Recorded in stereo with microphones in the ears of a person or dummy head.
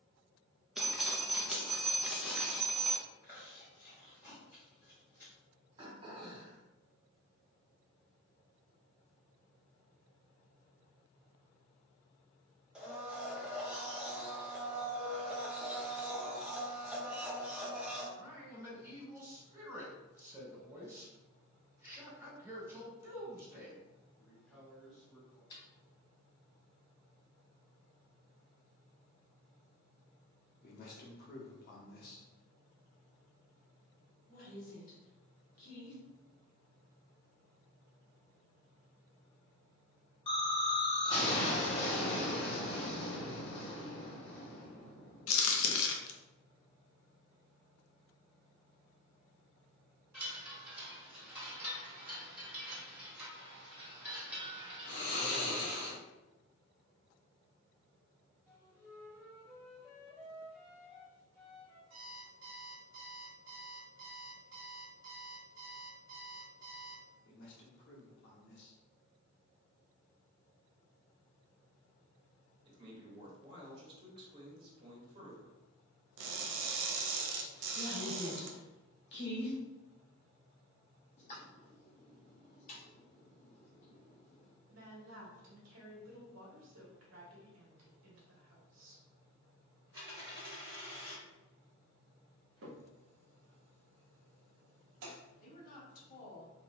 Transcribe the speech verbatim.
Must improve upon this. What is it, Keith? Worthwhile just to explain this point further. What is it, Keith? Man laughed and carried little water-soaked Raggedy Andy into the house. They were not tall,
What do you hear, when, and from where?
0.8 s dripping: centre (ahead or behind), 0.6 m
3.2 s chewing: 10° left (ahead or behind), 1.0 m
5.8 s throat clearing: 15° right (ahead or behind), 0.6 m
12.8 s a blender: 5° right (ahead or behind), 0.6 m
18.1 s a man speaking: 10° right (ahead or behind), 1.8 m
24.2 s a man speaking: 5° left (ahead or behind), 1.3 m
25.5 s a snare drum: 25° left (ahead or behind), 0.7 m
30.6 s a man speaking: 50° left (ahead or behind), 0.9 m
34.3 s a woman speaking: 45° left (ahead or behind), 1.2 m
40.3 s an explosion: 35° left (ahead or behind), 0.8 m
45.3 s a crack: 80° left, 0.6 m
50.1 s a chime: 5° right (ahead or behind), 1.6 m
54.9 s snoring: 35° left (ahead or behind), 1.4 m
58.5 s a flute: 10° right (ahead or behind), 1.6 m
61.9 s an alarm clock: 65° right (ahead or behind), 0.9 m
67.2 s a man speaking: 60° left (ahead or behind), 1.1 m
72.7 s a man speaking: 25° right (ahead or behind), 1.4 m
76.2 s crushing: 85° right, 0.5 m
77.8 s a woman speaking: 60° left (ahead or behind), 1.2 m
81.2 s a pop: 40° left (ahead or behind), 0.6 m
84.7 s a woman speaking: 80° right, 1.4 m
89.9 s a dropped coin: 15° right (ahead or behind), 1.5 m
92.6 s a crack: 75° right (ahead or behind), 1.1 m
95.4 s a woman speaking: 50° left (ahead or behind), 1.4 m